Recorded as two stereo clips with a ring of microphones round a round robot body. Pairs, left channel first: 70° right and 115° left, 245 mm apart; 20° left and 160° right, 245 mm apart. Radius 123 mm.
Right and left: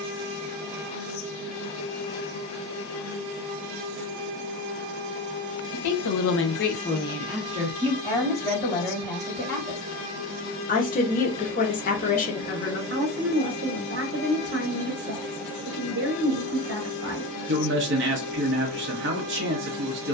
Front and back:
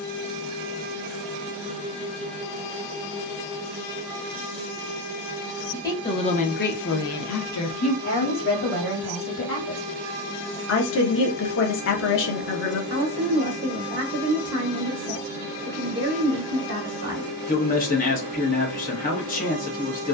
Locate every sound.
5.7 s a woman speaking: 55° right, 0.9 m; by 7.9 s 45° left, 0.8 m
8.0 s a woman speaking: 20° left, 1.7 m
10.7 s a woman speaking: 15° right, 0.6 m
12.9 s a woman speaking: 155° left, 0.7 m
17.5 s a man speaking: 75° left, 0.8 m